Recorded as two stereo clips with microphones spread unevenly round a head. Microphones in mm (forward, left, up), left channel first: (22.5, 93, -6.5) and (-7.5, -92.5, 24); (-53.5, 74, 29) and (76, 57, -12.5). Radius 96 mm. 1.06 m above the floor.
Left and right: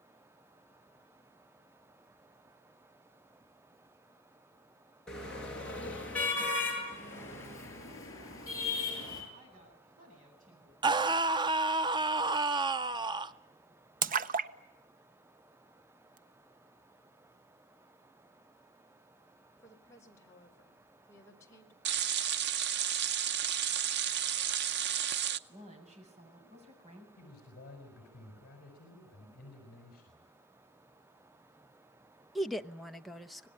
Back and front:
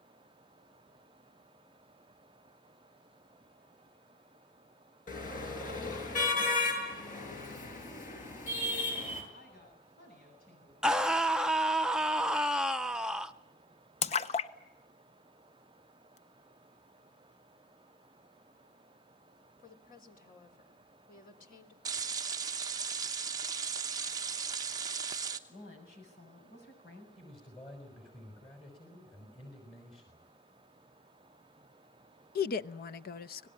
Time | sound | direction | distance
5.1 | a car horn | 170° left | 7 m
9.3 | a woman speaking | 150° right | 9 m
10.8 | a scream | 40° right | 0.5 m
14.0 | a splash | 140° right | 0.8 m
19.6 | a woman speaking | 155° left | 4 m
21.9 | frying | 65° right | 0.8 m
25.5 | a woman speaking | 155° right | 7.5 m
27.2 | a man speaking | 125° left | 6 m
32.4 | a woman speaking | 165° left | 0.9 m